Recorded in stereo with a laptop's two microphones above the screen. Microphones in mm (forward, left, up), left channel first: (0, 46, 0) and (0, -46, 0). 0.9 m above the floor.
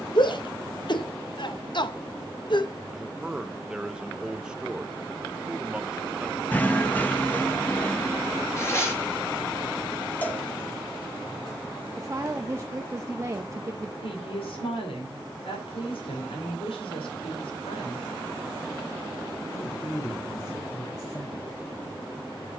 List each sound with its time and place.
0.1 s a shout: 55° left (ahead or behind), 0.8 m
2.9 s a man speaking: 10° right (ahead or behind), 0.6 m
6.5 s knocking: 15° left (ahead or behind), 0.8 m
8.6 s tearing paper: 25° left (ahead or behind), 3.5 m
10.2 s a cowbell: 15° left (ahead or behind), 1.5 m
12.0 s a woman speaking: 30° right (ahead or behind), 0.6 m
14.0 s a woman speaking: 75° left (ahead or behind), 3.5 m
19.5 s a woman speaking: 25° left (ahead or behind), 1.8 m